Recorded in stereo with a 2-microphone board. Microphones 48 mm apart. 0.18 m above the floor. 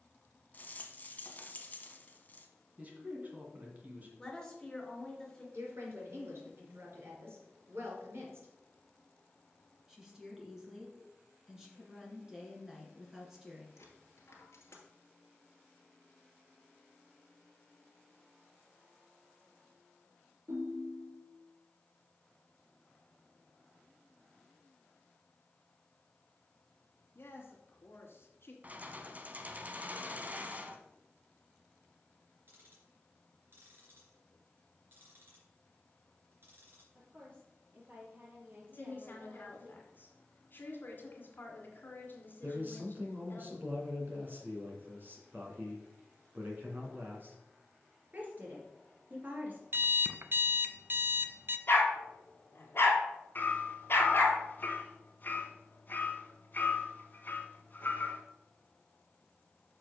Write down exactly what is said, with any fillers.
His critics often accuse him. Let us fear only the fa- Dear friend to an Englishman, interrupted Agnes. Well commenced. She steered easily, and she could run day and night without steering. Yes, of course. She... Of course, if I had any idea... Sidney sounded Halifax. Shrewsbury took his part with a courage and decision... There is something almost sublime in audacity like this, thought he, but it cannot last. Chris did it. He fired us.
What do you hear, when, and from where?
0.5 s a rattle: 35° left (ahead or behind), 1.0 m
2.8 s a man speaking: 35° right (ahead or behind), 1.9 m
4.2 s a woman speaking: 15° left (ahead or behind), 2.5 m
5.5 s a woman speaking: 60° right (ahead or behind), 3 m
9.9 s a woman speaking: 10° right (ahead or behind), 2.0 m
13.8 s a dropped coin: 65° left (ahead or behind), 1.7 m
20.5 s a ringtone: 70° right (ahead or behind), 3 m
27.1 s a man speaking: 50° left (ahead or behind), 1.9 m
28.6 s keys jangling: 35° right (ahead or behind), 0.8 m
32.5 s ticking: 50° right (ahead or behind), 3 m
37.0 s a woman speaking: 40° right (ahead or behind), 4.5 m
38.7 s a woman speaking: 45° left (ahead or behind), 1.8 m
42.4 s a man speaking: 40° right (ahead or behind), 2.5 m
48.1 s a woman speaking: 40° right (ahead or behind), 3 m
49.7 s an alarm clock: 50° right (ahead or behind), 0.5 m
51.7 s a dog barking: 50° left (ahead or behind), 1.7 m
53.4 s hammering: 40° left (ahead or behind), 1.0 m